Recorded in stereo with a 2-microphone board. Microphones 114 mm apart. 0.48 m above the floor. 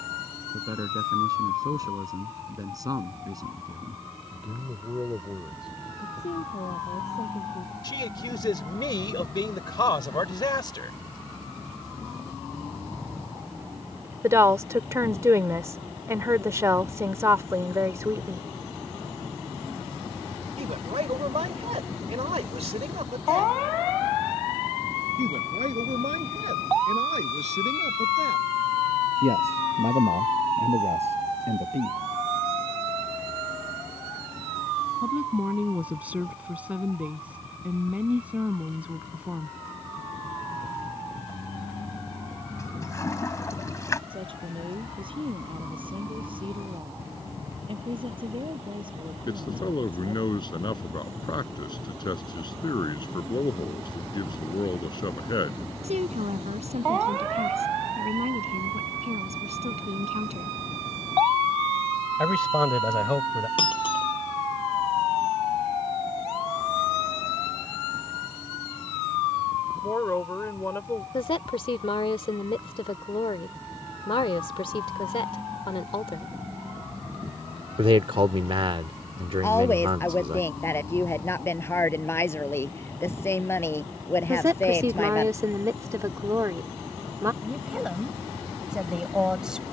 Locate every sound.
0.5 s a man speaking: 30° right (ahead or behind)
4.3 s a man speaking: 5° right (ahead or behind)
6.2 s a woman speaking: 75° left (ahead or behind)
7.8 s a man speaking: 40° left (ahead or behind)
14.2 s a woman speaking: 25° right (ahead or behind)
20.6 s a man speaking: 65° right (ahead or behind)
25.2 s a man speaking: 70° right (ahead or behind)
29.2 s a man speaking: 70° right (ahead or behind)
35.0 s a woman speaking: 15° right (ahead or behind)
41.3 s a toilet flushing: 25° left (ahead or behind)
44.1 s a woman speaking: 45° right (ahead or behind)
49.3 s a man speaking: 40° left (ahead or behind)
55.8 s a woman speaking: 75° right (ahead or behind)
62.2 s a man speaking: 5° left (ahead or behind)
63.6 s breaking glass: 45° left (ahead or behind)
69.8 s a woman speaking: 20° left (ahead or behind)
71.1 s a woman speaking: 50° left (ahead or behind)
77.8 s a man speaking: 50° right (ahead or behind)
79.4 s a woman speaking: 20° left (ahead or behind)
84.3 s a woman speaking: 25° right (ahead or behind)
87.4 s a woman speaking: 5° right (ahead or behind)